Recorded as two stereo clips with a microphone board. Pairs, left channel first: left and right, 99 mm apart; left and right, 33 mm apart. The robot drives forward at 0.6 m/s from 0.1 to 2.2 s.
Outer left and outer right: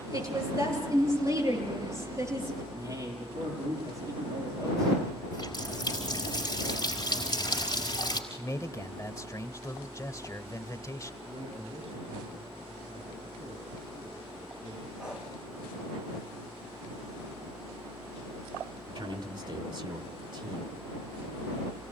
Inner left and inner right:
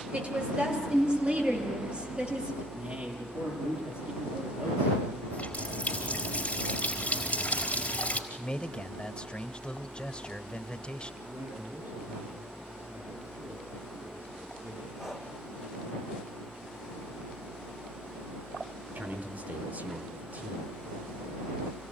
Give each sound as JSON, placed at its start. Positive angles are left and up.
{"t": 0.1, "sound": "a woman speaking", "side_deg": -35, "distance_m": 7.0}
{"t": 2.7, "sound": "a man speaking", "side_deg": -35, "distance_m": 7.5}
{"t": 5.3, "sound": "a running tap", "side_deg": 45, "distance_m": 4.0}
{"t": 8.3, "sound": "a man speaking", "side_deg": 30, "distance_m": 1.0}
{"t": 11.2, "sound": "a man speaking", "side_deg": -75, "distance_m": 5.5}
{"t": 15.0, "sound": "breathing", "side_deg": -10, "distance_m": 7.0}
{"t": 18.9, "sound": "a man speaking", "side_deg": -55, "distance_m": 3.0}